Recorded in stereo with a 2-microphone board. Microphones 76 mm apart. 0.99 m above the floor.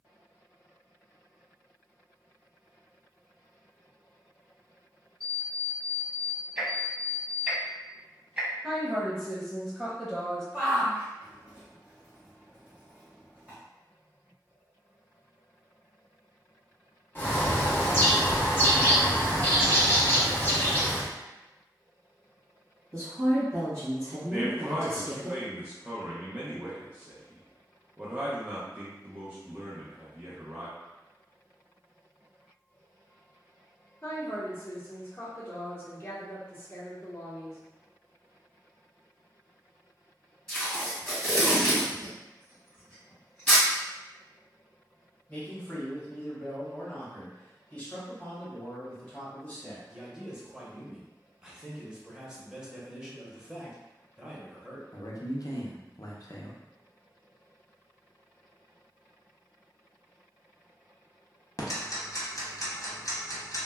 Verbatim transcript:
Kind-hearted citizens caught the dogs. Bah! Those horrid Belgians had no right to get famous colouring in many ways, said he. What I do not think the most learned have yet arrived. Kind-hearted citizens caught the dogs and gathered up the scattered belongings. Making free with neither bell nor knocker, he struck upon the door with the top of the stack. The idea is quite unique. I think it is perhaps the best definition of the fact that I have ever heard. I reckon you can, Lapsdale.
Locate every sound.
5.2 s an alarm clock: 55° right (ahead or behind), 1.1 m
6.6 s ticking: 15° right (ahead or behind), 0.6 m
8.6 s a woman speaking: centre (ahead or behind), 0.6 m
10.5 s a shout: 15° right (ahead or behind), 0.8 m
17.1 s a bird: 25° left (ahead or behind), 0.7 m
22.9 s a woman speaking: 45° right (ahead or behind), 1.4 m
24.3 s a man speaking: 20° right (ahead or behind), 0.5 m
34.0 s a woman speaking: 30° left (ahead or behind), 1.0 m
40.5 s tape being pulled: 10° left (ahead or behind), 1.4 m
45.3 s a man speaking: 20° left (ahead or behind), 1.4 m
49.9 s a man speaking: 10° right (ahead or behind), 0.7 m
54.9 s a man speaking: 55° left (ahead or behind), 0.5 m
61.6 s ticking: 50° left (ahead or behind), 0.6 m